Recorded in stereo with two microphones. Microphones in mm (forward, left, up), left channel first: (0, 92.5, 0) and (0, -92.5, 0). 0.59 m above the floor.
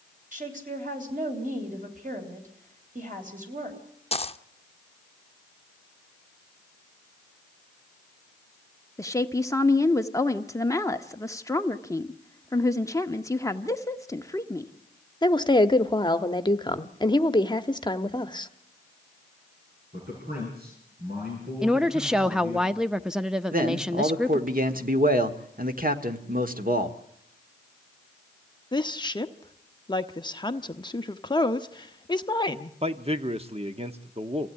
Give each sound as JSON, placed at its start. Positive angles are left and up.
{"t": 0.3, "sound": "a woman speaking", "side_deg": -45, "distance_m": 3.5}
{"t": 4.1, "sound": "a dropped coin", "side_deg": 35, "distance_m": 0.6}
{"t": 9.0, "sound": "a woman speaking", "side_deg": 15, "distance_m": 1.0}
{"t": 15.2, "sound": "a woman speaking", "side_deg": 25, "distance_m": 0.9}
{"t": 19.9, "sound": "a man speaking", "side_deg": -55, "distance_m": 6.5}
{"t": 21.6, "sound": "a woman speaking", "side_deg": -5, "distance_m": 0.6}
{"t": 23.5, "sound": "a man speaking", "side_deg": -50, "distance_m": 1.3}
{"t": 28.7, "sound": "a woman speaking", "side_deg": 25, "distance_m": 0.8}
{"t": 32.8, "sound": "a man speaking", "side_deg": -35, "distance_m": 0.9}